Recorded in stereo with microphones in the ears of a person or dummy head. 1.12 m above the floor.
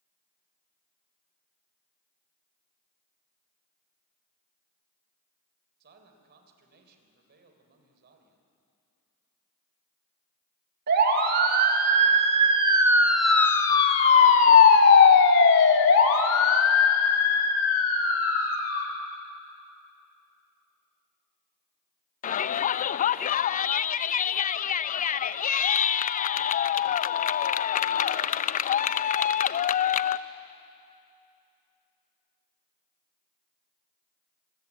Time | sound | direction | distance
5.8 | a man speaking | 55° right (ahead or behind) | 4 m
10.9 | a siren | 55° right (ahead or behind) | 2.5 m
22.2 | a shout | 45° left (ahead or behind) | 0.7 m